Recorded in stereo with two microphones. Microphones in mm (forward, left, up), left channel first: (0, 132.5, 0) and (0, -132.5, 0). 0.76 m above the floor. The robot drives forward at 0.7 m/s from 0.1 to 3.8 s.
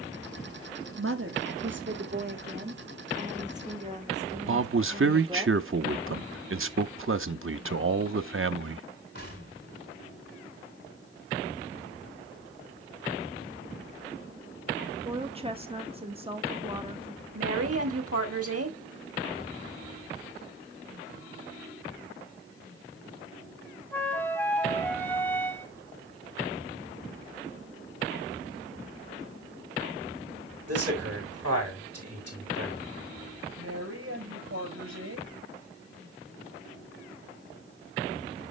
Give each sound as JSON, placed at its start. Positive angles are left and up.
{"t": 1.0, "sound": "a woman speaking", "side_deg": -60, "distance_m": 1.4}
{"t": 4.5, "sound": "a man speaking", "side_deg": -55, "distance_m": 0.7}
{"t": 9.2, "sound": "an explosion", "side_deg": 40, "distance_m": 5.5}
{"t": 15.1, "sound": "a woman speaking", "side_deg": -25, "distance_m": 1.1}
{"t": 17.4, "sound": "a woman speaking", "side_deg": -65, "distance_m": 1.8}
{"t": 23.9, "sound": "a flute", "side_deg": 10, "distance_m": 1.2}
{"t": 30.7, "sound": "a man speaking", "side_deg": -75, "distance_m": 6.0}
{"t": 33.6, "sound": "a woman speaking", "side_deg": -65, "distance_m": 5.5}